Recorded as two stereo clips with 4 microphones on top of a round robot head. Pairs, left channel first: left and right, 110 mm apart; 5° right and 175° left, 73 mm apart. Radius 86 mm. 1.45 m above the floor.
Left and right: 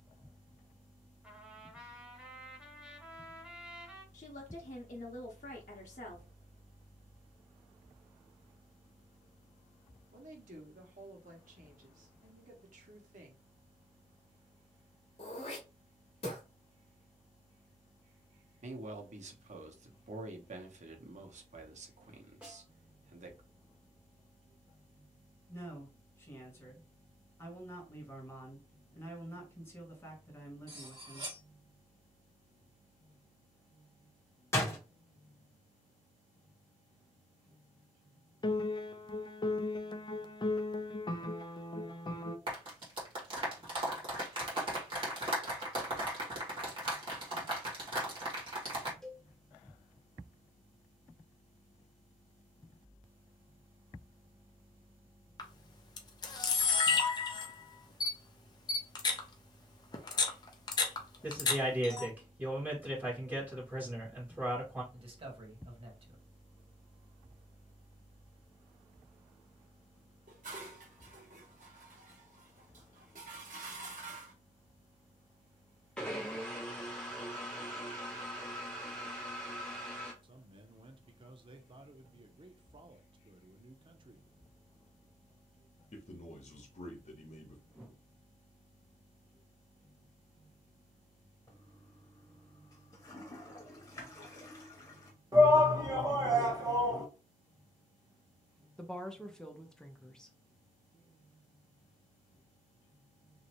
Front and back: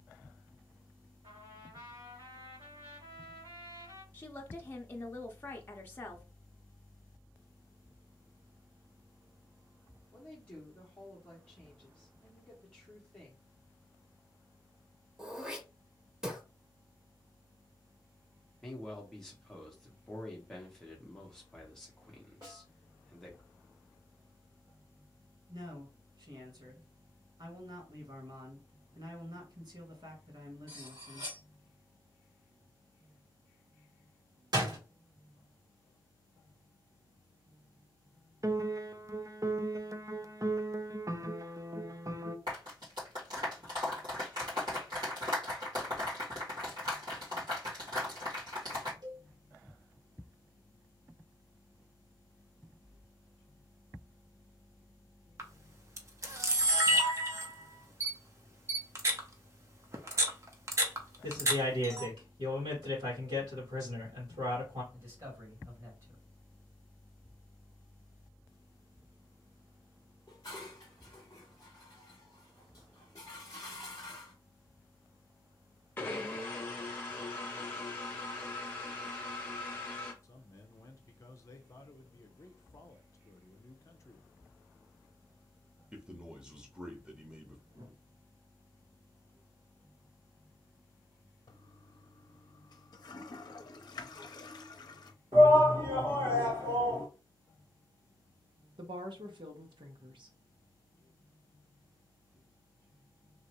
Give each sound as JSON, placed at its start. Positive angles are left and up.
{"t": 1.2, "sound": "a trumpet", "azimuth_deg": -170, "distance_m": 1.9}
{"t": 4.1, "sound": "a woman speaking", "azimuth_deg": 60, "distance_m": 0.6}
{"t": 10.1, "sound": "a woman speaking", "azimuth_deg": -85, "distance_m": 1.0}
{"t": 15.2, "sound": "throat clearing", "azimuth_deg": 100, "distance_m": 1.1}
{"t": 18.6, "sound": "a man speaking", "azimuth_deg": -85, "distance_m": 0.9}
{"t": 22.4, "sound": "a snare drum", "azimuth_deg": -165, "distance_m": 1.2}
{"t": 25.5, "sound": "a man speaking", "azimuth_deg": 160, "distance_m": 2.0}
{"t": 30.7, "sound": "cutlery clinking", "azimuth_deg": -140, "distance_m": 1.6}
{"t": 34.5, "sound": "a door slam", "azimuth_deg": 155, "distance_m": 1.2}
{"t": 38.4, "sound": "a piano", "azimuth_deg": 135, "distance_m": 0.6}
{"t": 42.5, "sound": "a clap", "azimuth_deg": -135, "distance_m": 1.6}
{"t": 49.0, "sound": "a cowbell", "azimuth_deg": 175, "distance_m": 0.6}
{"t": 55.4, "sound": "a camera shutter", "azimuth_deg": 135, "distance_m": 0.6}
{"t": 61.2, "sound": "a man speaking", "azimuth_deg": -165, "distance_m": 1.7}
{"t": 64.9, "sound": "a man speaking", "azimuth_deg": -125, "distance_m": 1.6}
{"t": 70.3, "sound": "dishes clattering", "azimuth_deg": -65, "distance_m": 0.8}
{"t": 76.0, "sound": "a blender", "azimuth_deg": 15, "distance_m": 0.6}
{"t": 80.2, "sound": "a man speaking", "azimuth_deg": -50, "distance_m": 0.6}
{"t": 85.9, "sound": "a man speaking", "azimuth_deg": 100, "distance_m": 0.8}
{"t": 87.7, "sound": "a whoosh", "azimuth_deg": -165, "distance_m": 2.0}
{"t": 91.5, "sound": "a toilet flushing", "azimuth_deg": 25, "distance_m": 0.7}
{"t": 95.3, "sound": "a shout", "azimuth_deg": -145, "distance_m": 1.5}
{"t": 98.8, "sound": "a woman speaking", "azimuth_deg": 175, "distance_m": 0.9}